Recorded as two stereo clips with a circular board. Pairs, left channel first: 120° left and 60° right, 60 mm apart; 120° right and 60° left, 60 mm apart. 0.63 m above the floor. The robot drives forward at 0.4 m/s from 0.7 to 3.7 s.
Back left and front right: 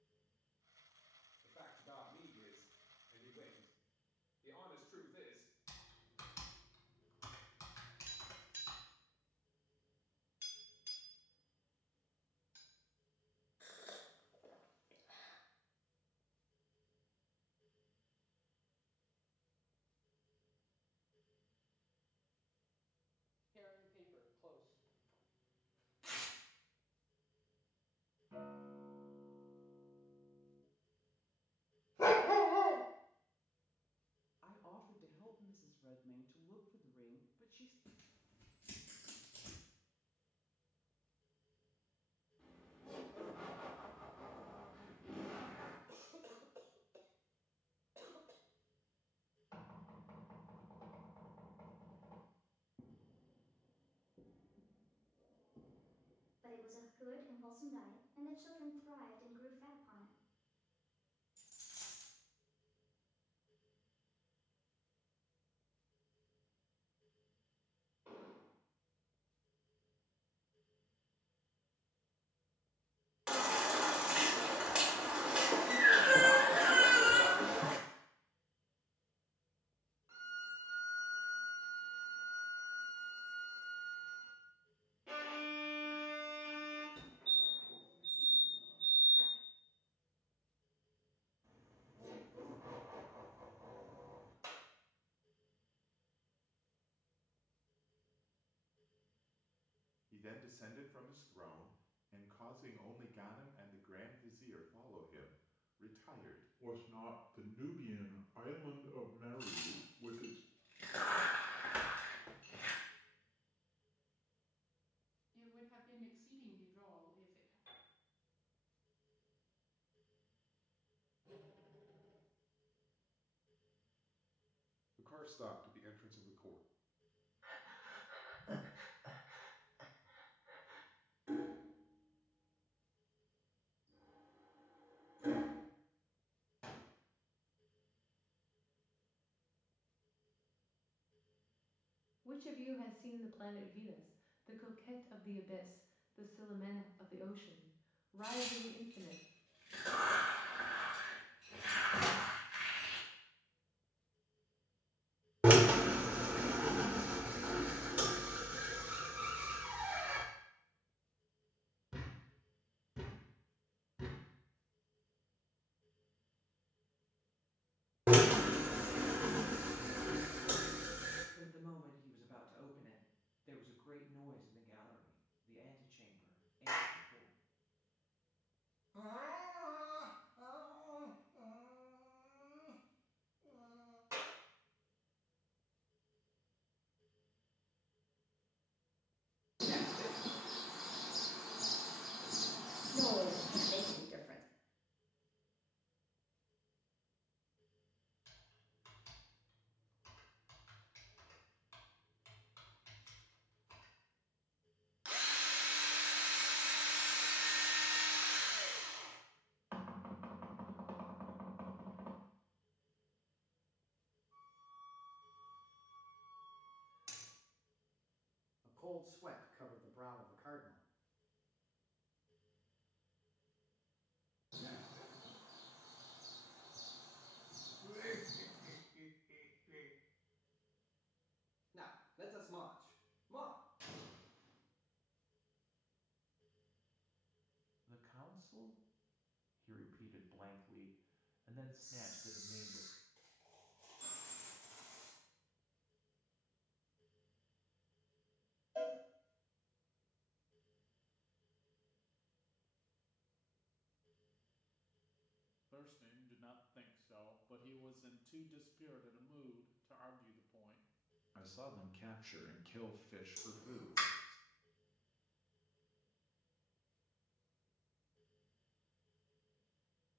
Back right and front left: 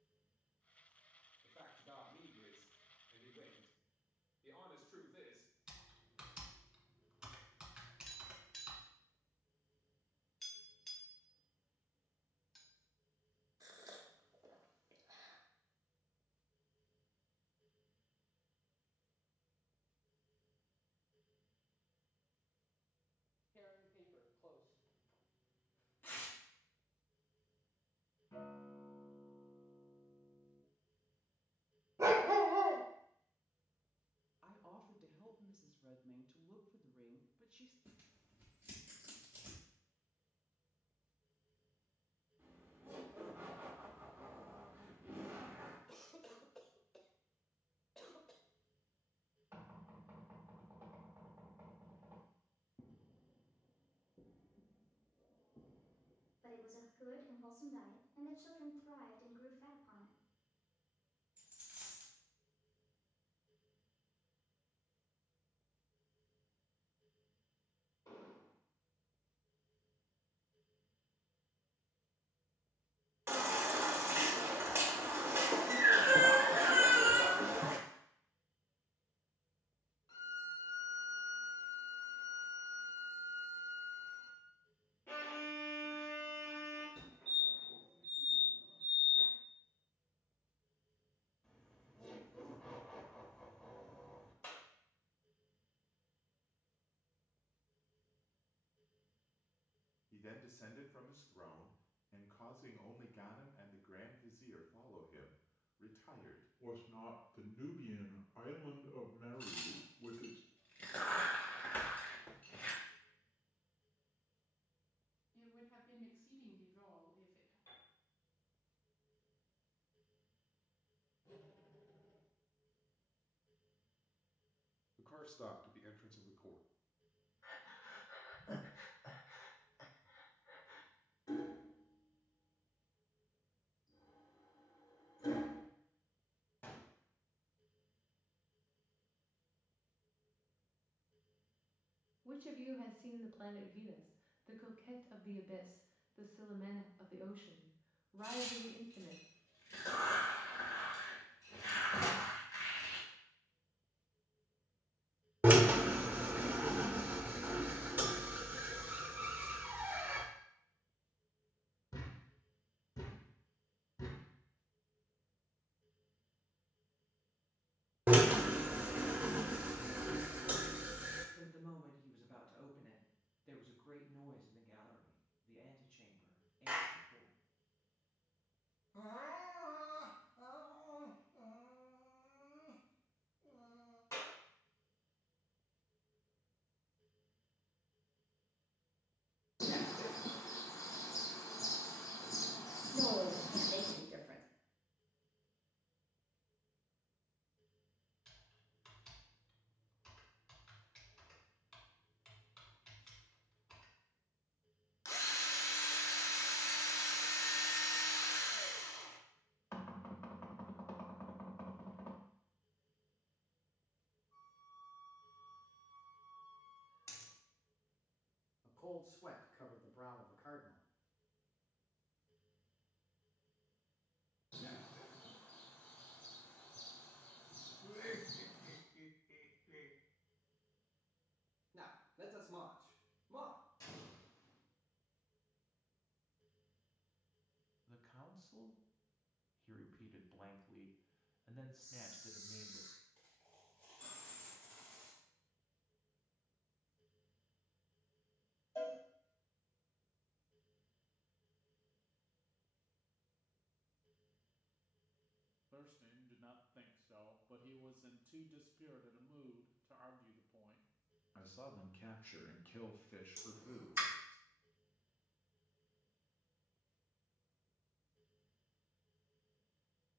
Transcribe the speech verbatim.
The fact about me is, and it went. The honest truth is, Carrying paper, close. I offered to help Missus Redmayne to look for the ring, but she... But it was a good and wholesome diet, and the children thrived and grew fat upon it. He then descended from his throne, and causing only Ganem and the Grand Vizier follow him, retired. Was not the Nubian island of Meru, with its... It would have been exceedingly droll if it... The car stopped at the entrance of the court. Which of you has seen the planet Venus, the coquette of the abyss, the Sillimena of the ocean, rising the infinite? But at the moment he was about to open it, there was a great noise in the gallery. The antechamber answered for him. No, it can't make any difference. A cold sweat covered the brow of the cardinal. Now, let us march. March! The council? He repeated blankly, and then snatched at a nameless... Thorstein did not think so, but he was in too dispirited a mood to argue the point. I saw them capture and kill fish for food.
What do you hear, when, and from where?
1.4 s a man speaking: 115° left, 1.1 m; by 5.5 s 150° left, 1.7 m
5.7 s typing on a keyboard: 135° left, 0.9 m
8.1 s tapping: 35° right, 0.9 m
13.6 s a gasp: 60° left, 0.7 m
23.6 s tearing paper: 160° right, 0.8 m
28.3 s a guitar: 100° right, 2.5 m
32.0 s a dog barking: 85° left, 0.6 m
34.4 s a woman speaking: 125° left, 0.8 m
37.9 s tearing paper: 90° left, 1.3 m
42.4 s laughter: 50° left, 0.9 m
45.9 s a cough: 40° right, 0.7 m
49.5 s knocking: 105° left, 1.6 m
52.8 s footsteps: 135° right, 0.6 m; by 56.3 s 160° right, 2 m
56.4 s a woman speaking: 120° right, 2.5 m
61.4 s a dropped coin: 130° left, 1.9 m
68.0 s an explosion: 120° right, 1.5 m
73.3 s a baby crying: 15° left, 0.6 m
80.1 s a violin: 105° right, 0.8 m
85.1 s a violin: 130° right, 1.4 m
87.0 s a fire alarm: 170° right, 1.6 m
91.4 s laughter: 50° right, 0.7 m
94.4 s a clap: 75° right, 0.9 m
100.1 s a man speaking: 110° right, 0.8 m
106.6 s a man speaking: 105° right, 1.2 m
109.4 s a crack: straight behind, 0.7 m
111.7 s a door slam: 105° right, 0.6 m
115.3 s a woman speaking: 160° right, 1.7 m
117.7 s a piano: 110° right, 2.5 m
121.2 s cutlery clinking: 115° right, 2.5 m
125.0 s a man speaking: 80° right, 0.6 m
127.4 s breathing: 110° right, 2.0 m
131.3 s hammering: 115° right, 0.6 m
136.6 s a gunshot: 170° right, 0.7 m
142.2 s a woman speaking: 85° left, 0.9 m
148.2 s a crack: 140° right, 1.4 m
152.0 s knocking: 155° right, 0.7 m
155.4 s a drill: 5° left, 0.5 m
161.9 s a thud: 140° right, 0.8 m
168.1 s a drill: straight ahead, 0.6 m
171.3 s a woman speaking: straight behind, 0.9 m
176.7 s a clap: 125° left, 0.8 m
178.9 s crying: 145° right, 1.5 m
184.1 s a clap: 100° right, 2.5 m
189.6 s a bird: 145° right, 0.6 m
192.9 s a woman speaking: 40° left, 1.0 m
198.2 s typing on a keyboard: 160° left, 1.4 m
205.1 s a drill: 120° right, 0.6 m
209.7 s knocking: 105° right, 0.7 m
214.3 s a flute: 115° right, 1.2 m
217.1 s a dropped coin: 90° right, 0.8 m
218.6 s a man speaking: 100° right, 1.2 m
224.5 s a bird: 65° right, 0.7 m
227.8 s laughter: 105° right, 0.9 m
231.7 s a man speaking: 35° left, 0.8 m
233.8 s an explosion: 125° right, 1.6 m
237.9 s a man speaking: 35° right, 0.8 m
241.8 s a camera shutter: 100° right, 1.5 m
243.2 s a dropped coin: straight behind, 1.4 m
248.8 s a cowbell: 120° right, 1.5 m
255.7 s a man speaking: 55° left, 0.6 m
261.4 s a man speaking: 155° right, 0.7 m
263.4 s a pop: 100° left, 1.0 m